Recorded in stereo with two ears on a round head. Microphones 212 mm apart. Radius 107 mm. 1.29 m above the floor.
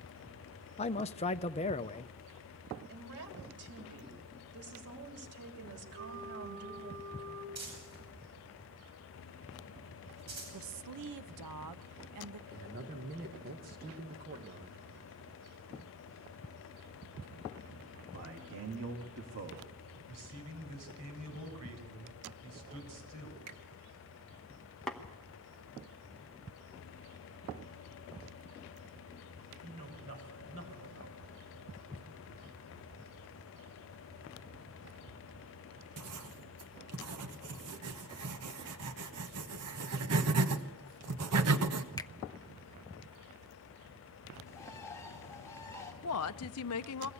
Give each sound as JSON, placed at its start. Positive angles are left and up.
{"t": 0.8, "sound": "a man speaking", "side_deg": 25, "distance_m": 0.6}
{"t": 2.9, "sound": "a woman speaking", "side_deg": -75, "distance_m": 3.5}
{"t": 5.9, "sound": "a flute", "side_deg": -70, "distance_m": 4.5}
{"t": 7.5, "sound": "crumpling", "side_deg": -45, "distance_m": 9.5}
{"t": 10.5, "sound": "a woman speaking", "side_deg": -80, "distance_m": 0.9}
{"t": 12.5, "sound": "a man speaking", "side_deg": -40, "distance_m": 1.5}
{"t": 18.1, "sound": "a man speaking", "side_deg": -55, "distance_m": 2.0}
{"t": 20.1, "sound": "a man speaking", "side_deg": -80, "distance_m": 7.0}
{"t": 23.5, "sound": "a finger snap", "side_deg": -75, "distance_m": 2.0}
{"t": 24.9, "sound": "tapping", "side_deg": 0, "distance_m": 1.4}
{"t": 29.6, "sound": "a man speaking", "side_deg": -65, "distance_m": 6.5}
{"t": 36.0, "sound": "writing", "side_deg": -65, "distance_m": 1.2}
{"t": 42.0, "sound": "a finger snap", "side_deg": 15, "distance_m": 0.6}
{"t": 44.5, "sound": "a bird", "side_deg": 15, "distance_m": 1.6}
{"t": 46.0, "sound": "a woman speaking", "side_deg": 65, "distance_m": 0.5}